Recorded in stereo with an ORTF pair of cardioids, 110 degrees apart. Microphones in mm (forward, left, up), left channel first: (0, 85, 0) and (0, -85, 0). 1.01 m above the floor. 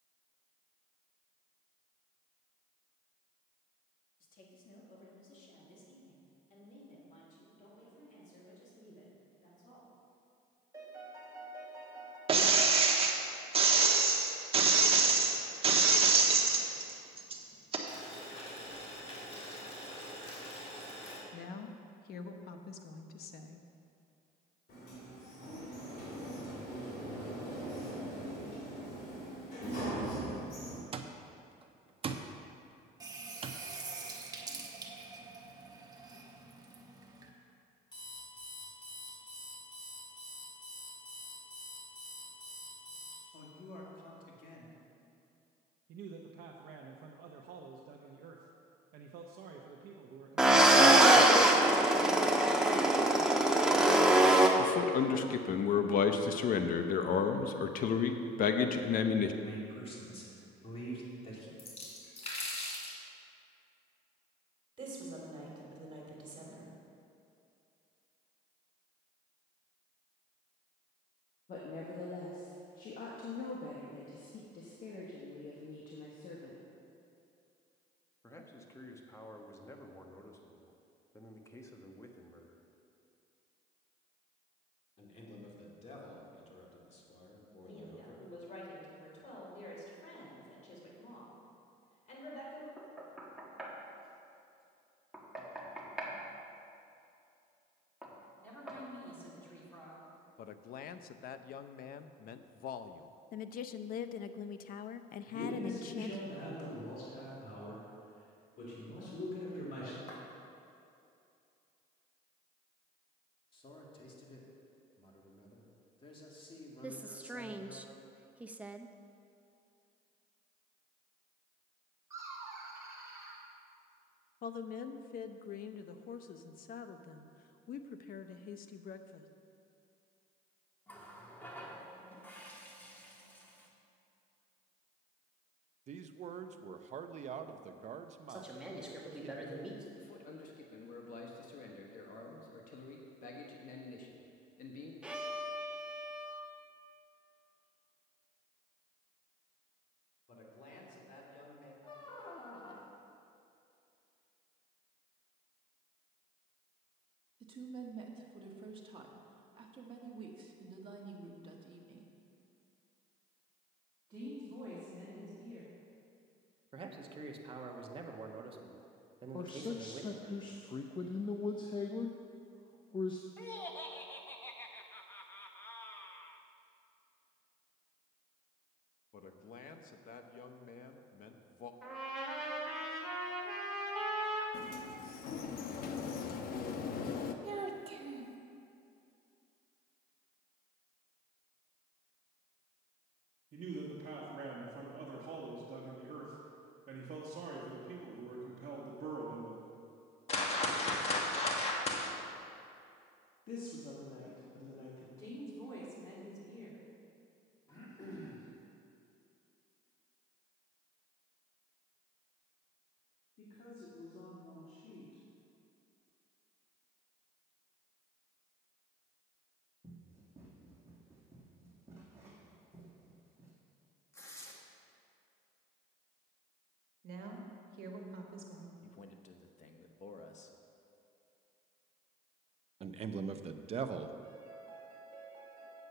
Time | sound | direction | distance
4.2 | a woman speaking | 55° left | 1.9 m
10.7 | a piano | 20° right | 2.0 m
12.3 | breaking glass | 35° right | 1.2 m
17.9 | boiling | 35° left | 2.5 m
21.3 | a woman speaking | 65° left | 0.9 m
24.7 | a sliding door | 60° left | 3.5 m
30.9 | an alarm clock | 35° right | 0.7 m
33.0 | a running tap | 25° right | 1.1 m
37.9 | an alarm clock | 25° left | 3.5 m
43.3 | a man speaking | 55° left | 2 m
45.9 | a man speaking | 70° right | 0.7 m
50.4 | a drill | 5° right | 1.0 m
54.6 | a man speaking | 55° left | 0.7 m
59.4 | a man speaking | 35° left | 2.5 m
61.6 | a splash | 40° left | 2.5 m
64.8 | a woman speaking | 30° right | 3 m
71.5 | a woman speaking | 55° left | 1.3 m
78.2 | a man speaking | 15° left | 1.2 m
85.0 | a man speaking | 40° left | 2.5 m
87.6 | a woman speaking | 45° left | 3.5 m
92.8 | knocking | 5° right | 1.6 m
98.4 | a woman speaking | 10° left | 3 m
100.4 | a man speaking | 60° left | 0.6 m
103.3 | a woman speaking | 60° left | 0.5 m
105.3 | a man speaking | 60° left | 3 m
110.1 | footsteps | 40° left | 3 m
113.5 | a man speaking | 30° left | 1.9 m
116.8 | a woman speaking | 10° right | 0.6 m
122.1 | laughter | 20° right | 3.5 m
124.4 | a woman speaking | 55° left | 0.7 m
130.9 | a running tap | 10° left | 1.3 m
135.9 | a man speaking | 45° right | 0.6 m
138.3 | a man speaking | 5° right | 1.7 m
139.9 | a man speaking | 55° left | 1.3 m
145.0 | a violin | 5° right | 0.7 m
150.3 | a man speaking | 50° left | 2.5 m
151.8 | a squeak | 30° left | 1.1 m
157.4 | a woman speaking | 30° right | 1.5 m
164.1 | a woman speaking | 25° right | 2 m
166.7 | a man speaking | 35° right | 1.1 m
169.3 | a man speaking | 30° left | 0.6 m
173.4 | laughter | 10° left | 1.1 m
179.1 | a man speaking | 55° left | 0.8 m
181.8 | a trumpet | straight ahead | 2 m
184.5 | a sliding door | 65° left | 0.7 m
187.4 | a child speaking | 35° right | 1.1 m
193.5 | a man speaking | 50° right | 1.4 m
200.3 | a whoosh | 35° left | 1.3 m
203.5 | a woman speaking | 60° left | 1.6 m
205.2 | a woman speaking | 20° left | 2.5 m
207.7 | throat clearing | 20° left | 2.5 m
213.4 | a woman speaking | 60° left | 2 m
219.8 | running footsteps | 15° right | 3 m
224.1 | tearing paper | 15° left | 1.4 m
227.0 | a woman speaking | 65° right | 1.5 m
228.8 | a man speaking | 45° left | 0.9 m
232.8 | a man speaking | 40° right | 0.6 m
234.2 | a piano | 30° right | 2 m